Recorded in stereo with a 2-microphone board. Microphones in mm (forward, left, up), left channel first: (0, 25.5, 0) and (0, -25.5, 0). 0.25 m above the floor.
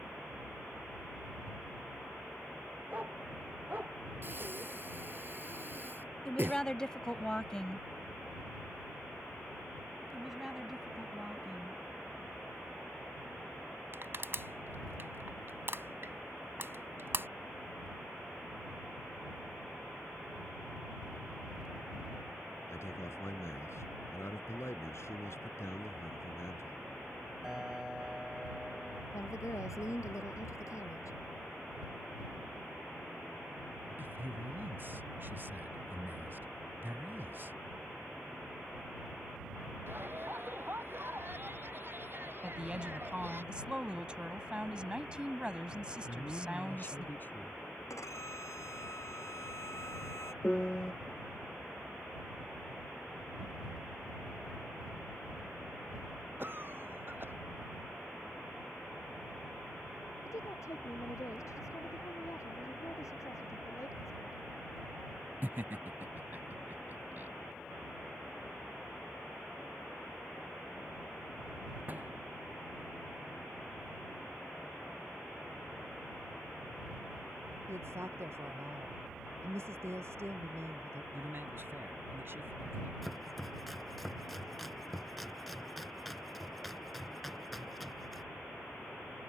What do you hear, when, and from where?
2.9 s a dog barking: 35° right (ahead or behind)
4.2 s breathing: 45° right (ahead or behind)
6.2 s a woman speaking: 15° left (ahead or behind)
10.1 s a woman speaking: 5° right (ahead or behind)
13.9 s crushing: 50° right (ahead or behind)
22.7 s a man speaking: 60° left (ahead or behind)
27.4 s a piano: 15° right (ahead or behind)
29.1 s a woman speaking: 75° left (ahead or behind)
34.0 s a man speaking: 40° right (ahead or behind)
39.9 s a shout: 45° right (ahead or behind)
42.4 s a woman speaking: 20° right (ahead or behind)
46.0 s a man speaking: 40° left (ahead or behind)
47.9 s a violin: 75° left (ahead or behind)
50.4 s a piano: 15° left (ahead or behind)
56.4 s a cough: 45° right (ahead or behind)
60.2 s a woman speaking: 80° left
65.4 s laughter: 40° right (ahead or behind)
71.9 s a door slam: 35° right (ahead or behind)
77.7 s a woman speaking: 55° right (ahead or behind)
81.1 s a man speaking: 50° right (ahead or behind)
83.0 s chopping: centre (ahead or behind)